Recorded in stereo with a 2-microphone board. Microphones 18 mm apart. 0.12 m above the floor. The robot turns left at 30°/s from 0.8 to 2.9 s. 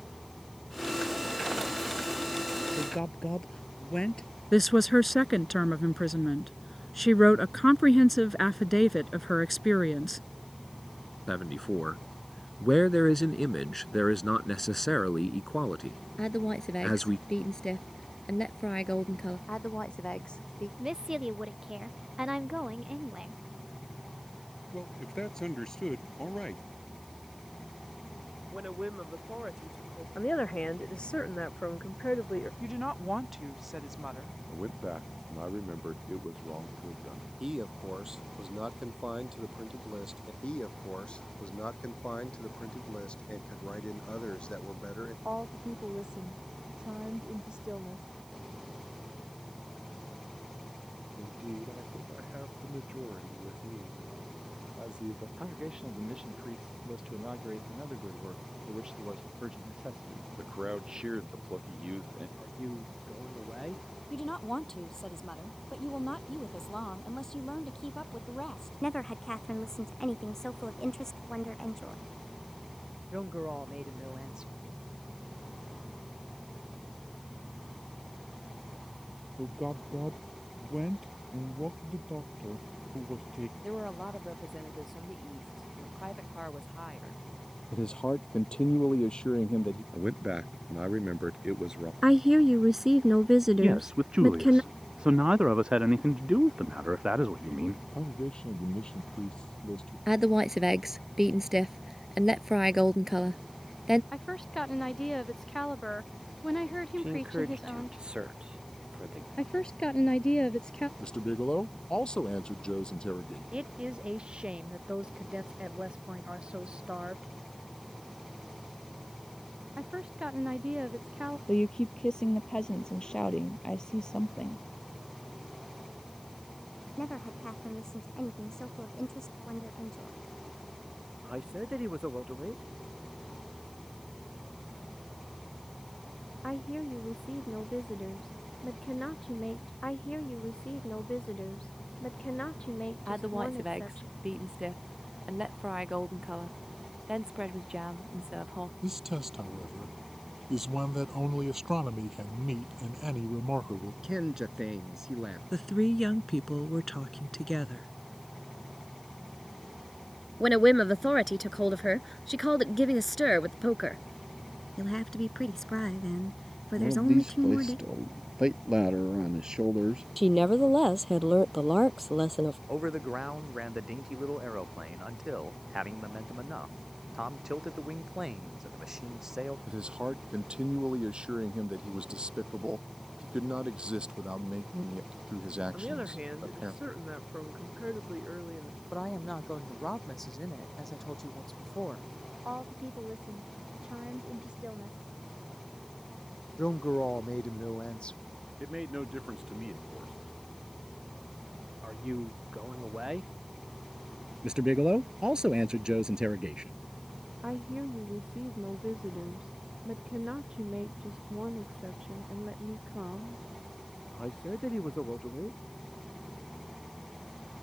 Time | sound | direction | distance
2.8 | a man speaking | 55° left (ahead or behind) | ?
4.5 | a woman speaking | 5° left (ahead or behind) | ?
11.3 | a man speaking | 15° left (ahead or behind) | ?
16.2 | a woman speaking | 35° left (ahead or behind) | ?
19.5 | a woman speaking | 70° left (ahead or behind) | ?
20.8 | a woman speaking | 30° right (ahead or behind) | ?
24.7 | a man speaking | 35° left (ahead or behind) | ?
28.5 | a woman speaking | 25° right (ahead or behind) | ?
30.1 | a woman speaking | 70° left (ahead or behind) | ?
32.6 | a woman speaking | 15° right (ahead or behind) | ?
34.5 | a man speaking | 30° right (ahead or behind) | ?
37.4 | a man speaking | 30° right (ahead or behind) | ?
40.4 | a man speaking | 75° left (ahead or behind) | ?
45.2 | a woman speaking | 60° right (ahead or behind) | ?
51.2 | a man speaking | 75° right (ahead or behind) | ?
55.4 | a man speaking | 45° right (ahead or behind) | ?
60.4 | a man speaking | 45° right (ahead or behind) | ?
62.4 | a man speaking | 5° right (ahead or behind) | ?
64.1 | a woman speaking | 25° left (ahead or behind) | ?
68.8 | a woman speaking | 20° left (ahead or behind) | ?
73.1 | a man speaking | 50° right (ahead or behind) | ?
79.4 | a man speaking | 20° right (ahead or behind) | ?
83.6 | a woman speaking | 10° right (ahead or behind) | ?
87.7 | a man speaking | 60° left (ahead or behind) | ?
89.9 | a man speaking | 45° right (ahead or behind) | ?
92.0 | a woman speaking | 15° right (ahead or behind) | ?
93.6 | a man speaking | 65° right (ahead or behind) | ?
97.9 | a man speaking | 60° left (ahead or behind) | ?
100.1 | a woman speaking | 15° right (ahead or behind) | ?
104.1 | a woman speaking | 15° left (ahead or behind) | ?
107.0 | a man speaking | 65° right (ahead or behind) | ?
109.4 | a woman speaking | 55° left (ahead or behind) | ?
111.0 | a man speaking | 55° left (ahead or behind) | ?
113.5 | a woman speaking | 70° right (ahead or behind) | ?
119.8 | a woman speaking | 60° right (ahead or behind) | ?
121.5 | a woman speaking | 45° left (ahead or behind) | ?
127.0 | a woman speaking | 30° left (ahead or behind) | ?
131.2 | a man speaking | 45° right (ahead or behind) | ?
136.4 | a woman speaking | 5° left (ahead or behind) | ?
139.8 | a woman speaking | 70° left (ahead or behind) | ?
143.1 | a woman speaking | 40° right (ahead or behind) | ?
148.8 | a man speaking | 20° right (ahead or behind) | ?
154.0 | a man speaking | 30° right (ahead or behind) | ?
155.5 | a woman speaking | 15° left (ahead or behind) | ?
160.4 | a woman speaking | 5° left (ahead or behind) | ?
164.8 | a woman speaking | 20° left (ahead or behind) | ?
166.8 | a man speaking | 45° right (ahead or behind) | ?
170.2 | a woman speaking | 10° right (ahead or behind) | ?
172.7 | a man speaking | 30° right (ahead or behind) | ?
179.7 | a man speaking | 70° right (ahead or behind) | ?
185.7 | a woman speaking | 50° right (ahead or behind) | ?
188.9 | a woman speaking | 10° left (ahead or behind) | ?
192.4 | a woman speaking | 70° right (ahead or behind) | ?
196.6 | a man speaking | 75° left (ahead or behind) | ?
198.6 | a man speaking | 30° right (ahead or behind) | ?
201.8 | a man speaking | 35° right (ahead or behind) | ?
204.4 | a man speaking | 50° right (ahead or behind) | ?
207.4 | a woman speaking | 50° right (ahead or behind) | ?
214.1 | a man speaking | 40° left (ahead or behind) | ?